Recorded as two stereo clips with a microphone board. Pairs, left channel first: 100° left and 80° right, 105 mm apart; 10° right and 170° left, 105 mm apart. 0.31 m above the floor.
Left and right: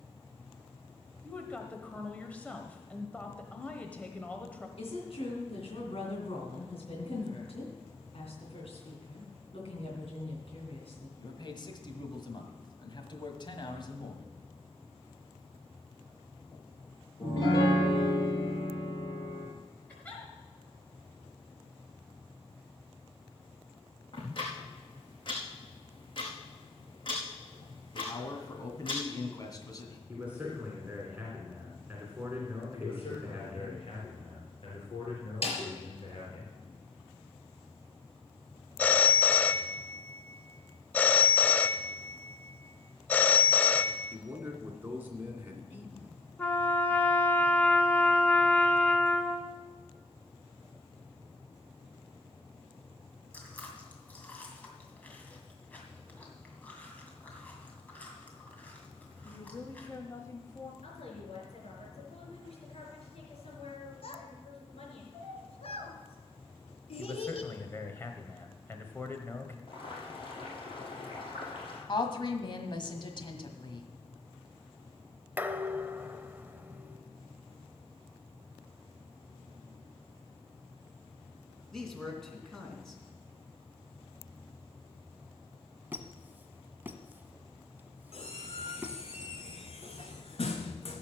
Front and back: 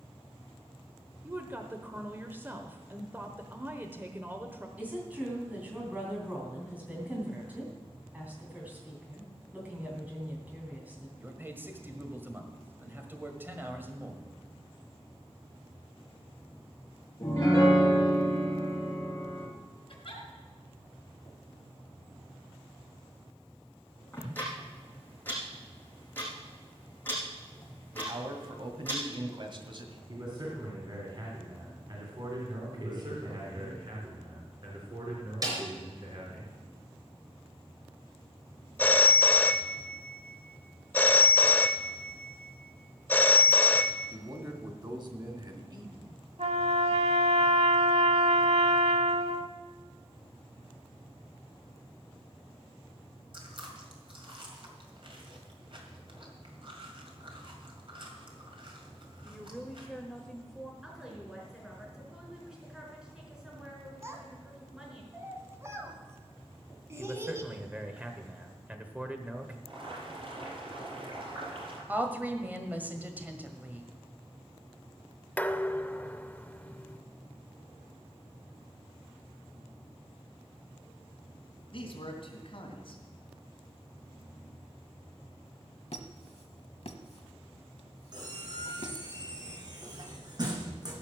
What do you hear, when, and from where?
1.2 s a woman speaking: 145° left, 1.0 m
4.8 s a woman speaking: 95° left, 3.5 m
11.2 s a man speaking: 105° left, 1.7 m
17.2 s a piano: 50° left, 5 m
19.9 s a giggle: 25° left, 5 m
24.1 s ticking: 60° left, 4.5 m
27.9 s a man speaking: 145° left, 2 m
30.1 s a man speaking: 155° right, 2.5 m
32.7 s a man speaking: 125° left, 4.5 m
35.4 s a snare drum: 115° left, 4.5 m
38.8 s a phone ringing: 45° left, 0.5 m
44.1 s a man speaking: 150° right, 2 m
46.4 s a trumpet: 170° left, 0.8 m
53.3 s chewing: 170° left, 2 m
59.2 s a woman speaking: 75° left, 1.0 m
60.8 s a woman speaking: 85° left, 4 m
64.0 s a child speaking: 105° left, 2 m
67.0 s a man speaking: 115° left, 1.3 m
69.7 s boiling: 140° left, 5 m
71.9 s a woman speaking: 100° left, 1.6 m
75.4 s dishes clattering: 60° right, 0.6 m
81.7 s a man speaking: 15° left, 2.5 m
85.9 s a squeak: 10° right, 1.1 m
88.1 s a squeak: 120° left, 1.6 m